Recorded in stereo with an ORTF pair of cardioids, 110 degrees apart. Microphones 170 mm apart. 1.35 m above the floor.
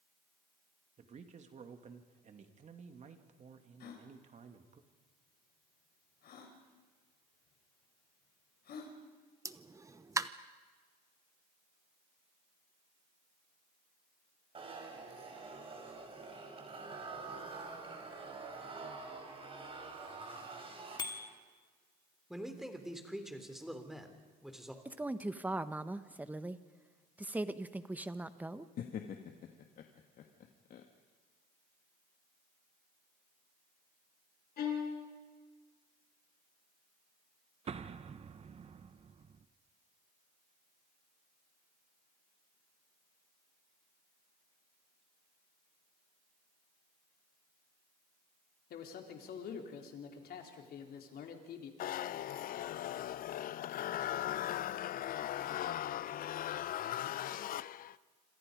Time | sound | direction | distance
1.0 | a man speaking | 40° right | 2.5 m
3.8 | a gasp | 60° left | 5 m
9.4 | a pop | 20° right | 0.9 m
14.6 | a zipper | 30° right | 5 m
21.0 | a bicycle bell | 25° left | 3 m
22.3 | a man speaking | straight ahead | 3.5 m
24.9 | a woman speaking | 10° right | 1.2 m
28.8 | laughter | 55° left | 1.9 m
34.6 | a violin | 60° left | 6 m
37.7 | an explosion | 35° right | 1.0 m
48.7 | a man speaking | 60° left | 4 m
51.8 | a zipper | 55° left | 0.6 m